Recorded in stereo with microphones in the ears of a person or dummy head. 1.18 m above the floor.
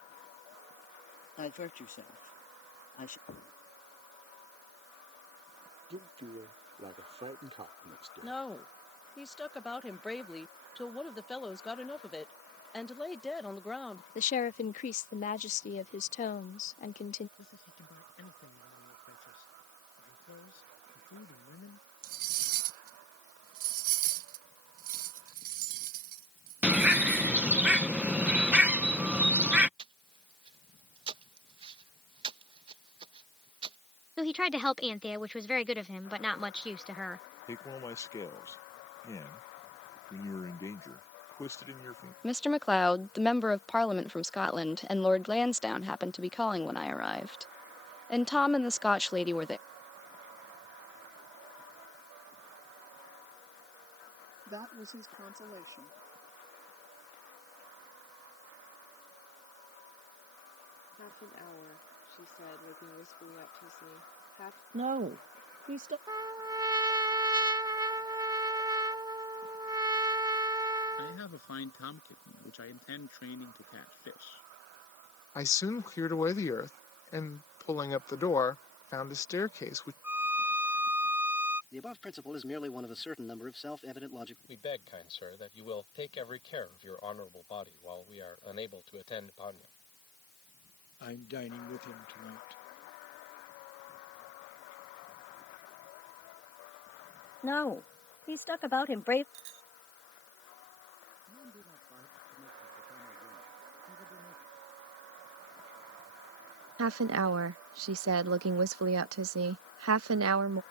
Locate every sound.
1.4 s a man speaking: 40° left (ahead or behind)
3.3 s a thud: 45° left (ahead or behind)
5.9 s a man speaking: 35° right (ahead or behind)
8.2 s a woman speaking: centre (ahead or behind)
14.2 s a woman speaking: 35° left (ahead or behind)
17.4 s a man speaking: 75° left (ahead or behind)
22.0 s cutlery clinking: 45° right (ahead or behind)
26.6 s a bird: 5° right (ahead or behind)
29.8 s breathing: 25° right (ahead or behind)
34.2 s a woman speaking: centre (ahead or behind)
37.5 s a man speaking: 15° left (ahead or behind)
42.2 s a woman speaking: centre (ahead or behind)
54.5 s a woman speaking: 20° right (ahead or behind)
61.0 s a woman speaking: 45° left (ahead or behind)
64.7 s a woman speaking: 45° right (ahead or behind)
66.1 s a trumpet: 25° right (ahead or behind)
71.0 s a man speaking: 85° left
75.3 s a man speaking: 20° left (ahead or behind)
80.0 s a violin: 15° right (ahead or behind)
81.7 s a man speaking: 5° left (ahead or behind)
84.5 s a man speaking: 30° left (ahead or behind)
91.0 s a man speaking: 60° left (ahead or behind)
97.4 s a woman speaking: 10° left (ahead or behind)
99.3 s a bicycle bell: 65° right (ahead or behind)
101.3 s a man speaking: 20° right (ahead or behind)
106.8 s a woman speaking: 80° right